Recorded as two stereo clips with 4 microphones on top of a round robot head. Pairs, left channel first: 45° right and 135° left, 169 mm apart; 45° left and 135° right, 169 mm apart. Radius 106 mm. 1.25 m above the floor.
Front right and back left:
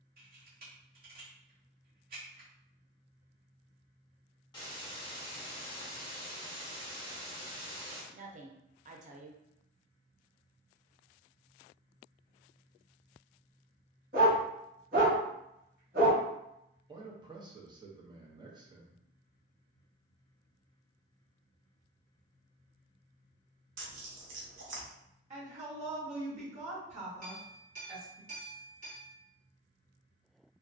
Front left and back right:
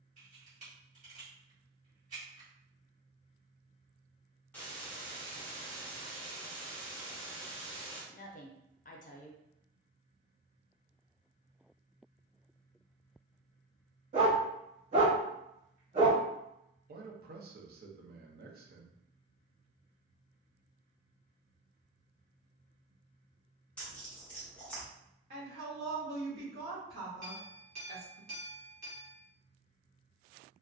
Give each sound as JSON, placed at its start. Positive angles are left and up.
{"t": 0.2, "sound": "a camera shutter", "azimuth_deg": 175, "distance_m": 1.9}
{"t": 4.5, "sound": "a hiss", "azimuth_deg": -25, "distance_m": 0.6}
{"t": 8.1, "sound": "a woman speaking", "azimuth_deg": 90, "distance_m": 0.6}
{"t": 14.1, "sound": "a dog barking", "azimuth_deg": 175, "distance_m": 1.2}
{"t": 16.9, "sound": "a man speaking", "azimuth_deg": -160, "distance_m": 0.8}
{"t": 23.8, "sound": "tearing paper", "azimuth_deg": 125, "distance_m": 0.7}
{"t": 25.3, "sound": "a woman speaking", "azimuth_deg": -170, "distance_m": 1.5}
{"t": 27.2, "sound": "a clink", "azimuth_deg": 180, "distance_m": 1.6}